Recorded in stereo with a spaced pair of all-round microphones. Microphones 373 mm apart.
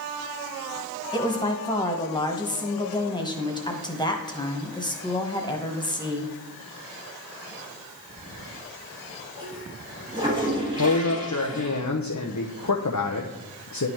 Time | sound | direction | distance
1.1 | a woman speaking | 10° left (ahead or behind) | 1.5 m
8.1 | a toilet flushing | 15° right (ahead or behind) | 3 m
10.8 | a man speaking | 50° left (ahead or behind) | 0.9 m